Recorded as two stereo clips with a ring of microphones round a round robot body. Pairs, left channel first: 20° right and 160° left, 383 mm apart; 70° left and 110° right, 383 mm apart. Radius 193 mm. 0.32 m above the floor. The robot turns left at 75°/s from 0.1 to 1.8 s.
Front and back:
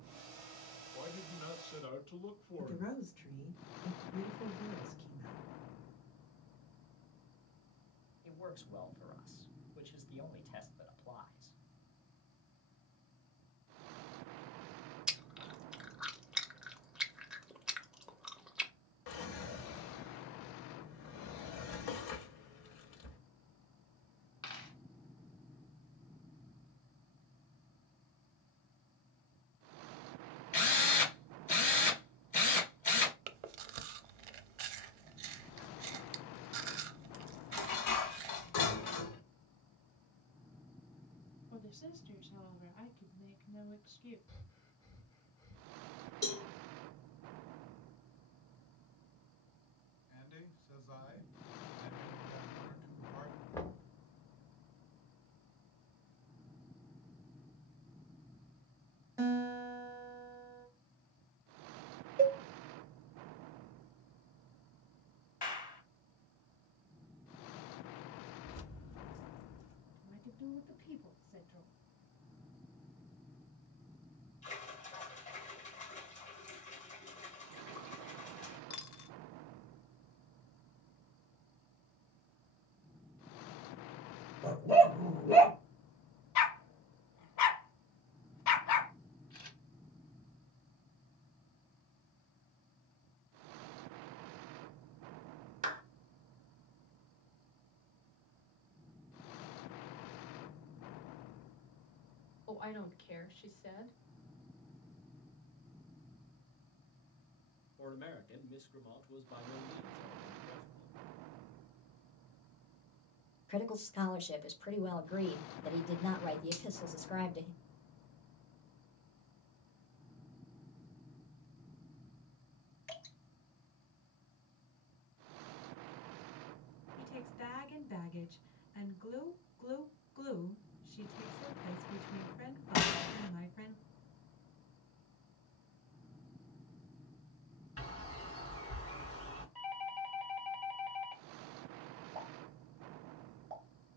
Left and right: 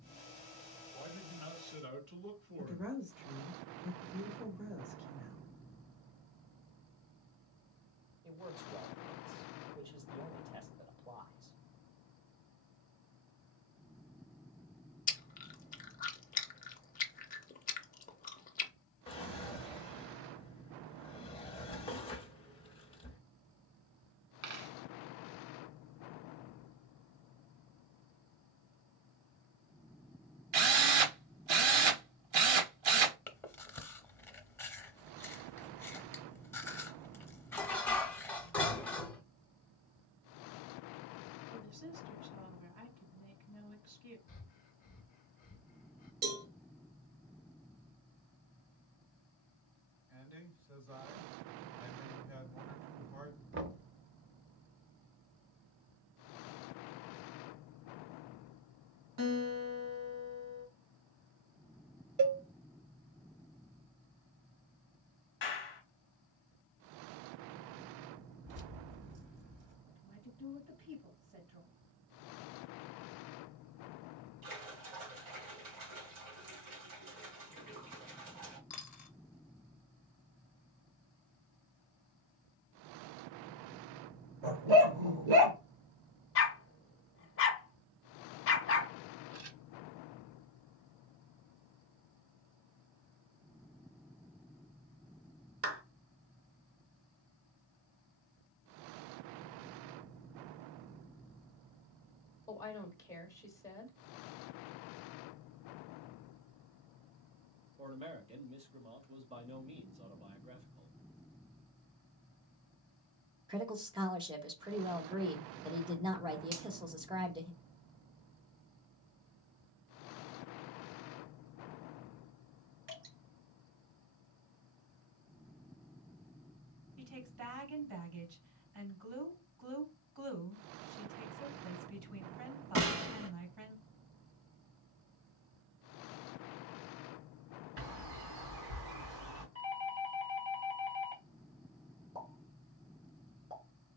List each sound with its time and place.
0.9 s a man speaking: 5° right, 2 m; by 2.9 s 70° right, 2 m
2.6 s a woman speaking: 30° right, 1.4 m
8.2 s a man speaking: 45° right, 1.3 m
15.1 s chewing: 70° left, 0.6 m
19.1 s a drawer: 5° right, 0.8 m
24.4 s a dropped coin: 100° right, 1.4 m
30.5 s a drill: 95° right, 2 m
33.3 s chewing: 150° left, 0.6 m
37.5 s dishes clattering: 20° right, 1.1 m
41.5 s a woman speaking: 95° right, 2.5 m
44.3 s breathing: 45° left, 1.0 m
46.2 s a cowbell: 105° right, 2 m
50.1 s a man speaking: 30° right, 1.6 m
53.5 s knocking: 100° right, 0.8 m
59.2 s a guitar: 125° right, 2 m
62.2 s a cowbell: 140° right, 0.6 m
65.4 s a clap: 30° left, 1.2 m
68.5 s keys jangling: 75° right, 1.2 m
69.9 s a woman speaking: 105° right, 2.5 m
74.4 s a splash: 90° right, 2 m
78.7 s a dropped coin: 5° right, 1.0 m
84.4 s a dog barking: 105° right, 1.8 m
86.3 s a dog barking: 15° left, 0.6 m
89.3 s a camera shutter: 100° right, 3 m
95.6 s a clap: 145° right, 1.0 m
102.5 s a woman speaking: 5° right, 1.6 m
107.8 s a man speaking: 55° right, 1.1 m
113.5 s a woman speaking: 65° right, 1.1 m
116.5 s a finger snap: 105° right, 2.5 m
122.9 s dripping: 85° right, 3 m
127.0 s a woman speaking: 90° right, 2.5 m
132.8 s a gunshot: 55° right, 0.6 m
137.8 s a bird: 95° right, 3 m
139.6 s a doorbell: 115° right, 1.5 m
142.2 s a pop: 175° right, 1.3 m